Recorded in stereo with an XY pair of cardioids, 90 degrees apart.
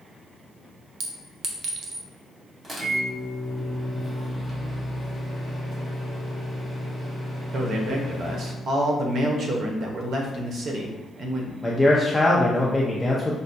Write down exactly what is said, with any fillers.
No, they begged of us, all the male children that were left in the city, and when my dearest child, I know it made me dance with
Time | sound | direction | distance
1.0 | a clink | 60° right | 0.5 m
2.6 | a microwave | 35° right | 1.1 m
7.5 | a man speaking | 65° right | 0.9 m
11.6 | a man speaking | 5° left | 0.7 m